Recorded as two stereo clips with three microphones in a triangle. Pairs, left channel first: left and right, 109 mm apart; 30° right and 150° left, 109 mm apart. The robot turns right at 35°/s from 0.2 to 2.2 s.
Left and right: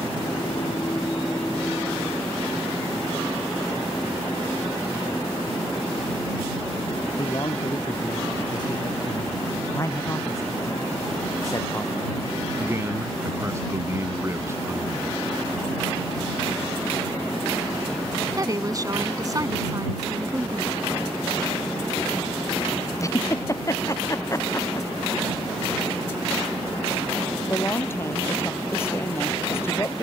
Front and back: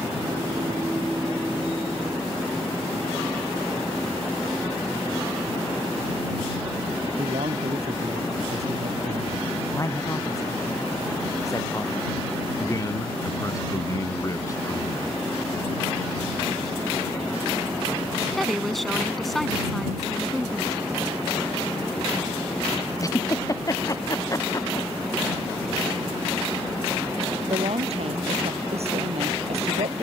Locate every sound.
7.2 s a man speaking: 140° left
9.8 s a man speaking: 30° left
12.6 s a man speaking: 50° right
18.3 s a woman speaking: 115° right
23.0 s a giggle: 30° left
27.5 s a woman speaking: 155° left